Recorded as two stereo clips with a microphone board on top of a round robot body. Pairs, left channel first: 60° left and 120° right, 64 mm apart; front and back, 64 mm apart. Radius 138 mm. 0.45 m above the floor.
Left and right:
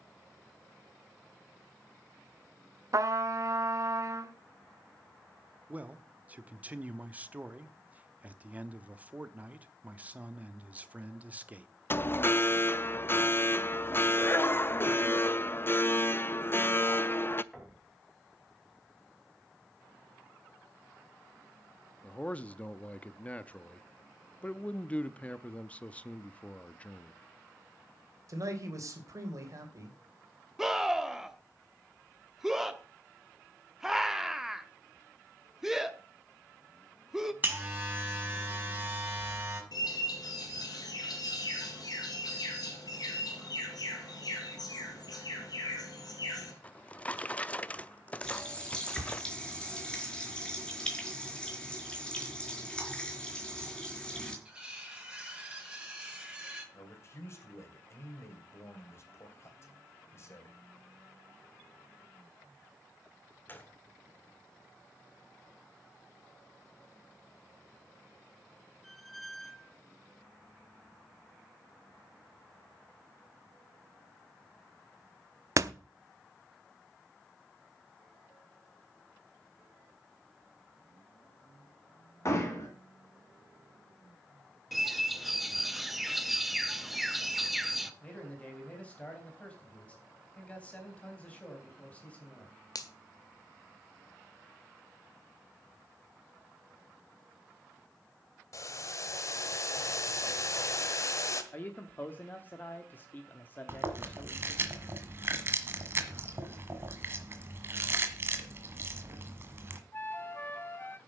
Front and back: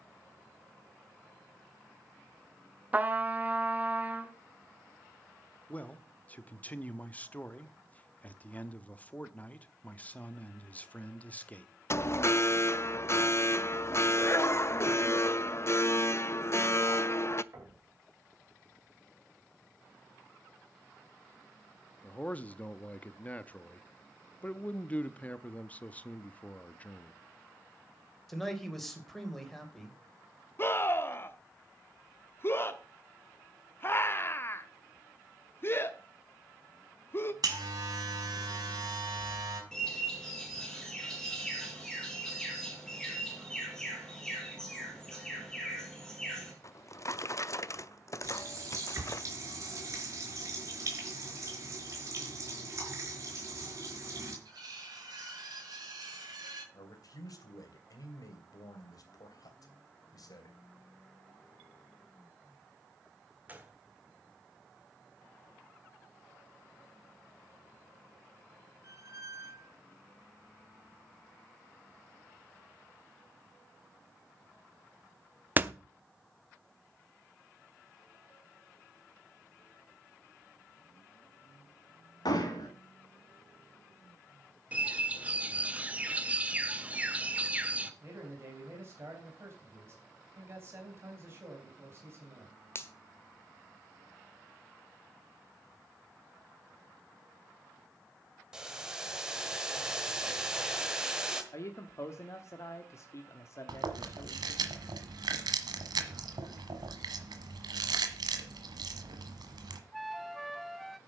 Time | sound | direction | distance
2.9 | a trumpet | 120° right | 1.5 m
5.7 | a man speaking | 60° right | 1.0 m
11.9 | an alarm | 20° left | 0.5 m
17.5 | knocking | 150° left | 4 m
22.0 | a man speaking | 25° left | 0.7 m
28.3 | a man speaking | 85° right | 3.5 m
30.6 | a scream | 35° right | 1.4 m
37.4 | a buzzer | straight behind | 5.5 m
39.7 | a bird | 80° left | 4 m
46.6 | a drawer | straight ahead | 0.7 m
48.2 | a running tap | 135° left | 5 m
54.5 | cutlery clinking | 165° left | 6.5 m
56.7 | a man speaking | 15° left | 3 m
63.5 | a gunshot | 120° left | 2.0 m
68.8 | a squeak | 150° left | 1.1 m
75.6 | a door slam | 130° right | 0.9 m
82.2 | hammering | 15° left | 3.5 m
84.7 | a bird | 155° left | 1.3 m
88.0 | a man speaking | 130° left | 3.5 m
92.8 | a finger snap | 50° left | 1.5 m
98.5 | boiling | 100° left | 1.5 m
101.5 | a man speaking | 10° left | 1.3 m
103.7 | chewing | 175° right | 1.5 m
109.9 | a flute | 90° left | 0.9 m